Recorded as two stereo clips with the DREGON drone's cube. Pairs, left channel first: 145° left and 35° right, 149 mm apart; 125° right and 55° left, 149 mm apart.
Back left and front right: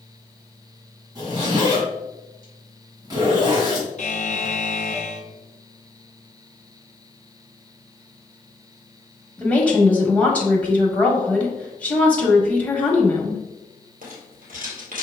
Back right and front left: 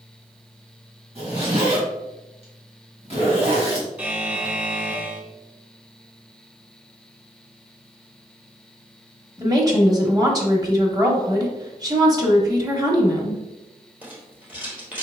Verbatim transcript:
The matron doesn't want to repeat her girlhood, she wants to repeat her honeymoon.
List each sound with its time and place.
1.1 s a zipper: 25° left, 2 m
4.0 s a buzzer: 130° left, 0.7 m
9.4 s a woman speaking: 75° left, 1.0 m
14.0 s a rattle: 20° right, 2 m